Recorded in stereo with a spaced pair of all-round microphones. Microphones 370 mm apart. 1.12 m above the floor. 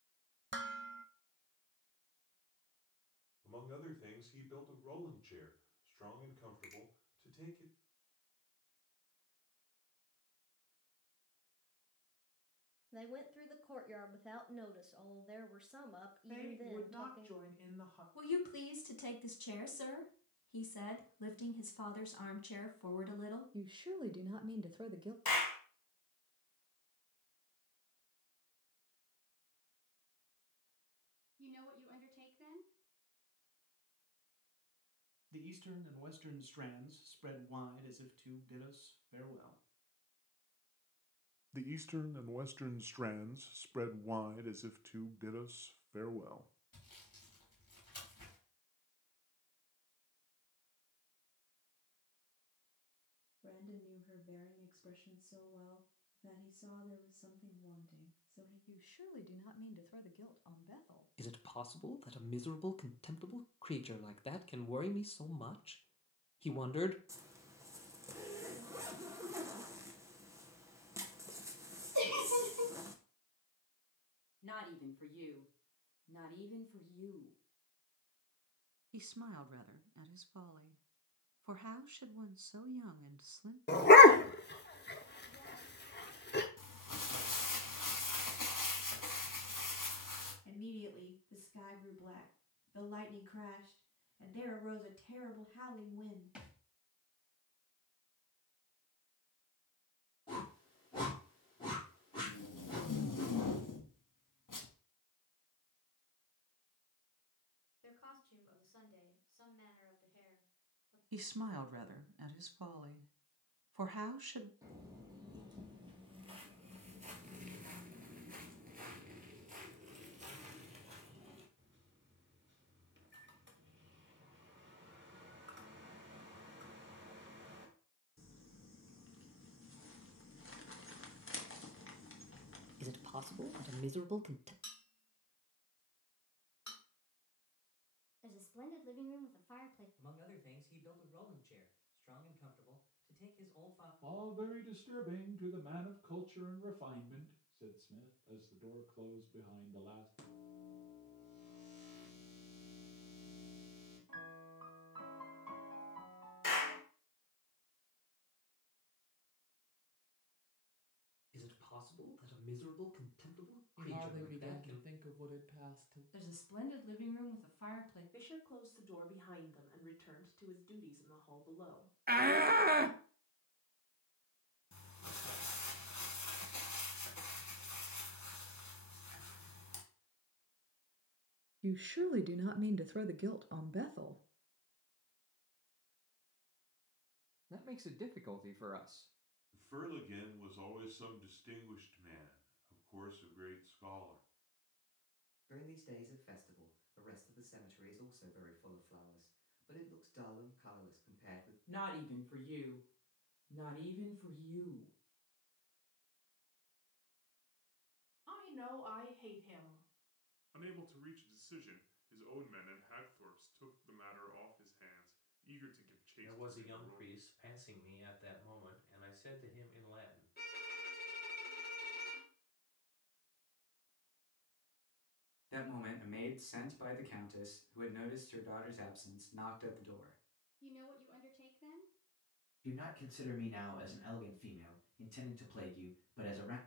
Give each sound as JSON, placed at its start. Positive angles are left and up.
{"t": 0.5, "sound": "dishes clattering", "side_deg": -30, "distance_m": 0.6}
{"t": 3.4, "sound": "a man speaking", "side_deg": 15, "distance_m": 4.5}
{"t": 6.6, "sound": "a finger snap", "side_deg": 0, "distance_m": 1.8}
{"t": 12.9, "sound": "a woman speaking", "side_deg": 0, "distance_m": 1.4}
{"t": 16.3, "sound": "a woman speaking", "side_deg": 5, "distance_m": 2.5}
{"t": 18.1, "sound": "a woman speaking", "side_deg": 75, "distance_m": 1.6}
{"t": 23.5, "sound": "a woman speaking", "side_deg": -15, "distance_m": 0.9}
{"t": 25.2, "sound": "a clap", "side_deg": 75, "distance_m": 1.6}
{"t": 31.4, "sound": "a woman speaking", "side_deg": -25, "distance_m": 3.0}
{"t": 35.3, "sound": "a man speaking", "side_deg": -65, "distance_m": 1.3}
{"t": 41.5, "sound": "a man speaking", "side_deg": -5, "distance_m": 0.5}
{"t": 46.7, "sound": "sawing", "side_deg": 65, "distance_m": 2.5}
{"t": 53.4, "sound": "a woman speaking", "side_deg": 20, "distance_m": 1.7}
{"t": 58.7, "sound": "a woman speaking", "side_deg": 75, "distance_m": 0.9}
{"t": 61.2, "sound": "a man speaking", "side_deg": 15, "distance_m": 0.7}
{"t": 67.1, "sound": "a zipper", "side_deg": -10, "distance_m": 0.8}
{"t": 72.0, "sound": "a giggle", "side_deg": -50, "distance_m": 1.2}
{"t": 74.4, "sound": "a woman speaking", "side_deg": 60, "distance_m": 1.8}
{"t": 78.9, "sound": "a woman speaking", "side_deg": -55, "distance_m": 0.5}
{"t": 83.7, "sound": "a dog barking", "side_deg": 30, "distance_m": 0.7}
{"t": 86.6, "sound": "crumpling", "side_deg": 60, "distance_m": 1.1}
{"t": 90.5, "sound": "a woman speaking", "side_deg": 45, "distance_m": 2.5}
{"t": 96.3, "sound": "a thud", "side_deg": -5, "distance_m": 1.5}
{"t": 100.3, "sound": "a whoosh", "side_deg": 15, "distance_m": 3.5}
{"t": 102.3, "sound": "tape being pulled", "side_deg": 60, "distance_m": 1.0}
{"t": 107.8, "sound": "a woman speaking", "side_deg": 45, "distance_m": 3.5}
{"t": 111.1, "sound": "a woman speaking", "side_deg": -75, "distance_m": 0.7}
{"t": 114.6, "sound": "footsteps", "side_deg": -10, "distance_m": 2.0}
{"t": 121.6, "sound": "a microwave", "side_deg": -30, "distance_m": 1.4}
{"t": 128.2, "sound": "crumpling", "side_deg": 35, "distance_m": 1.2}
{"t": 132.8, "sound": "a man speaking", "side_deg": -20, "distance_m": 0.7}
{"t": 134.6, "sound": "a bell", "side_deg": 50, "distance_m": 3.5}
{"t": 138.2, "sound": "a woman speaking", "side_deg": 5, "distance_m": 2.0}
{"t": 140.0, "sound": "a man speaking", "side_deg": 10, "distance_m": 4.0}
{"t": 144.0, "sound": "a man speaking", "side_deg": -20, "distance_m": 2.5}
{"t": 150.2, "sound": "a microwave", "side_deg": 30, "distance_m": 2.0}
{"t": 154.1, "sound": "a piano", "side_deg": -65, "distance_m": 1.1}
{"t": 156.4, "sound": "a clap", "side_deg": 35, "distance_m": 4.0}
{"t": 161.3, "sound": "a man speaking", "side_deg": 40, "distance_m": 4.0}
{"t": 163.8, "sound": "a woman speaking", "side_deg": -25, "distance_m": 1.2}
{"t": 166.1, "sound": "a woman speaking", "side_deg": 45, "distance_m": 1.8}
{"t": 168.1, "sound": "a woman speaking", "side_deg": 5, "distance_m": 3.0}
{"t": 172.1, "sound": "a shout", "side_deg": -25, "distance_m": 0.6}
{"t": 174.7, "sound": "crumpling", "side_deg": 50, "distance_m": 1.1}
{"t": 181.6, "sound": "a woman speaking", "side_deg": -30, "distance_m": 0.6}
{"t": 187.5, "sound": "a man speaking", "side_deg": -10, "distance_m": 0.6}
{"t": 189.5, "sound": "a man speaking", "side_deg": -10, "distance_m": 2.5}
{"t": 195.5, "sound": "a man speaking", "side_deg": 35, "distance_m": 3.5}
{"t": 201.7, "sound": "a woman speaking", "side_deg": 35, "distance_m": 1.8}
{"t": 208.3, "sound": "a woman speaking", "side_deg": 0, "distance_m": 3.5}
{"t": 210.5, "sound": "a man speaking", "side_deg": -40, "distance_m": 1.3}
{"t": 216.2, "sound": "a man speaking", "side_deg": 25, "distance_m": 3.0}
{"t": 220.4, "sound": "a violin", "side_deg": 25, "distance_m": 1.2}
{"t": 225.5, "sound": "a man speaking", "side_deg": 80, "distance_m": 2.0}
{"t": 230.6, "sound": "a woman speaking", "side_deg": 20, "distance_m": 3.0}
{"t": 232.6, "sound": "a man speaking", "side_deg": 50, "distance_m": 3.5}